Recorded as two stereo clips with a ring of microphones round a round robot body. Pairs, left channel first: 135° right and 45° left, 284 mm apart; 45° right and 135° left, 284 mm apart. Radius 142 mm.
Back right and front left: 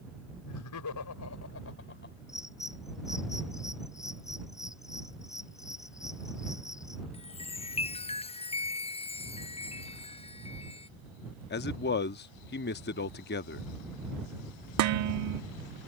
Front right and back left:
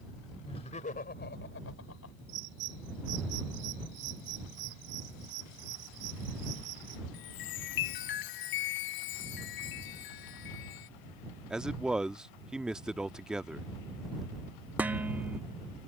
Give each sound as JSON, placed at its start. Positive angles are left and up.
{"t": 0.4, "sound": "laughter", "azimuth_deg": -120}
{"t": 2.3, "sound": "a bird", "azimuth_deg": 145}
{"t": 7.1, "sound": "a chime", "azimuth_deg": -65}
{"t": 11.5, "sound": "a man speaking", "azimuth_deg": -140}
{"t": 14.8, "sound": "dishes clattering", "azimuth_deg": 50}